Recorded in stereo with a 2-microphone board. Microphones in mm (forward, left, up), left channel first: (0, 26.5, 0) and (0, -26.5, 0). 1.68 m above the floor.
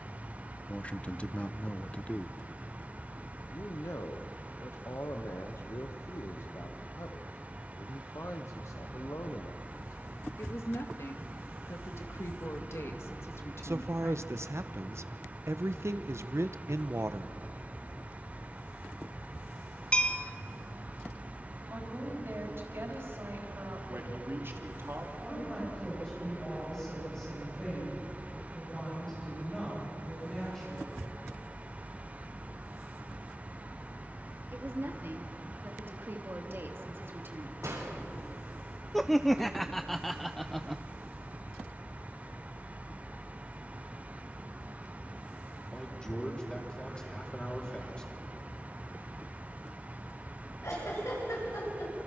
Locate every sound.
0.7 s a man speaking: 25° left (ahead or behind), 0.7 m
3.5 s a man speaking: 65° left (ahead or behind), 1.0 m
10.4 s a woman speaking: 55° left (ahead or behind), 2.0 m
13.6 s a man speaking: 60° right (ahead or behind), 0.9 m
19.9 s a bell: 25° left (ahead or behind), 1.2 m
21.7 s a woman speaking: 50° right (ahead or behind), 5 m
23.9 s a man speaking: 50° right (ahead or behind), 3.5 m
25.2 s a woman speaking: 10° left (ahead or behind), 9.5 m
34.5 s a woman speaking: 45° right (ahead or behind), 2.5 m
37.6 s a door slam: 70° right (ahead or behind), 7 m
38.9 s laughter: centre (ahead or behind), 0.5 m
45.7 s a man speaking: 15° left (ahead or behind), 4 m
50.6 s a giggle: 75° left (ahead or behind), 8 m